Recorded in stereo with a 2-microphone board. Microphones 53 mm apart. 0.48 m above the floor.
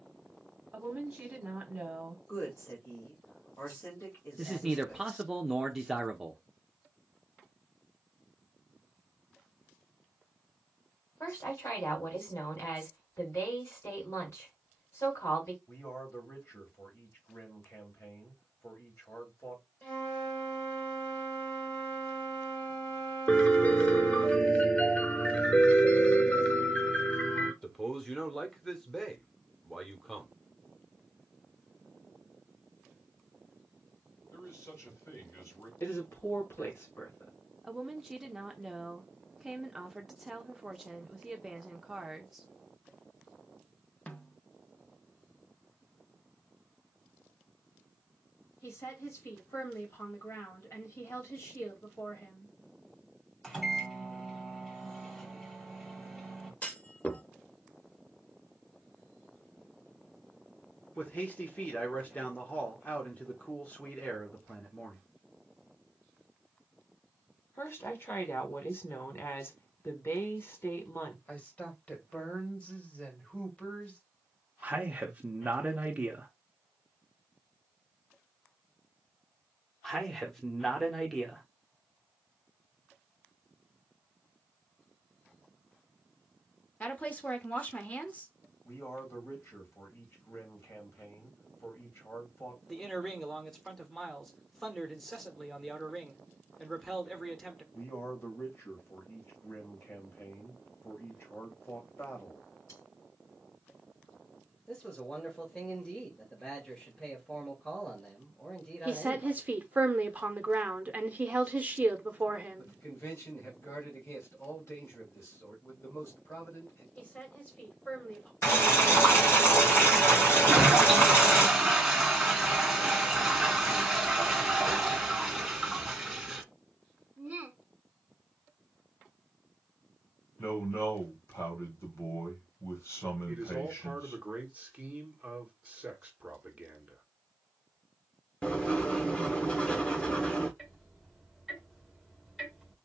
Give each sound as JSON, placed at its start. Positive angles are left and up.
{"t": 0.7, "sound": "a woman speaking", "side_deg": -30, "distance_m": 1.3}
{"t": 2.3, "sound": "a woman speaking", "side_deg": 55, "distance_m": 2.5}
{"t": 4.4, "sound": "a man speaking", "side_deg": -10, "distance_m": 0.7}
{"t": 11.2, "sound": "a woman speaking", "side_deg": 70, "distance_m": 3.0}
{"t": 15.7, "sound": "a man speaking", "side_deg": 65, "distance_m": 3.0}
{"t": 19.8, "sound": "a flute", "side_deg": 35, "distance_m": 2.5}
{"t": 23.3, "sound": "a piano", "side_deg": 30, "distance_m": 1.0}
{"t": 27.6, "sound": "a man speaking", "side_deg": 10, "distance_m": 1.4}
{"t": 34.3, "sound": "a man speaking", "side_deg": 70, "distance_m": 3.0}
{"t": 35.8, "sound": "a woman speaking", "side_deg": 60, "distance_m": 2.0}
{"t": 37.6, "sound": "a woman speaking", "side_deg": -5, "distance_m": 0.8}
{"t": 44.1, "sound": "a snare drum", "side_deg": 25, "distance_m": 0.7}
{"t": 48.6, "sound": "a woman speaking", "side_deg": 65, "distance_m": 3.0}
{"t": 53.4, "sound": "a microwave", "side_deg": 5, "distance_m": 1.9}
{"t": 56.6, "sound": "a clunk", "side_deg": 30, "distance_m": 0.8}
{"t": 61.0, "sound": "a man speaking", "side_deg": 30, "distance_m": 1.5}
{"t": 67.6, "sound": "a woman speaking", "side_deg": 55, "distance_m": 1.2}
{"t": 71.3, "sound": "a woman speaking", "side_deg": 30, "distance_m": 2.5}
{"t": 74.6, "sound": "a man speaking", "side_deg": -30, "distance_m": 0.9}
{"t": 79.8, "sound": "a man speaking", "side_deg": 5, "distance_m": 1.4}
{"t": 86.8, "sound": "a woman speaking", "side_deg": 30, "distance_m": 1.1}
{"t": 88.7, "sound": "a man speaking", "side_deg": 65, "distance_m": 3.0}
{"t": 92.7, "sound": "a man speaking", "side_deg": 5, "distance_m": 1.0}
{"t": 97.7, "sound": "a man speaking", "side_deg": 55, "distance_m": 2.5}
{"t": 102.7, "sound": "cutlery clinking", "side_deg": 80, "distance_m": 3.0}
{"t": 104.7, "sound": "a man speaking", "side_deg": 15, "distance_m": 2.0}
{"t": 108.8, "sound": "a woman speaking", "side_deg": -35, "distance_m": 1.0}
{"t": 112.6, "sound": "a man speaking", "side_deg": 60, "distance_m": 2.5}
{"t": 117.0, "sound": "a woman speaking", "side_deg": 30, "distance_m": 2.5}
{"t": 118.4, "sound": "boiling", "side_deg": 50, "distance_m": 2.5}
{"t": 120.5, "sound": "a toilet flushing", "side_deg": -10, "distance_m": 1.3}
{"t": 127.2, "sound": "a woman speaking", "side_deg": -30, "distance_m": 0.9}
{"t": 130.4, "sound": "a man speaking", "side_deg": 65, "distance_m": 2.5}
{"t": 133.3, "sound": "a man speaking", "side_deg": -25, "distance_m": 1.4}
{"t": 138.4, "sound": "writing", "side_deg": 25, "distance_m": 1.0}
{"t": 140.6, "sound": "ticking", "side_deg": 0, "distance_m": 2.0}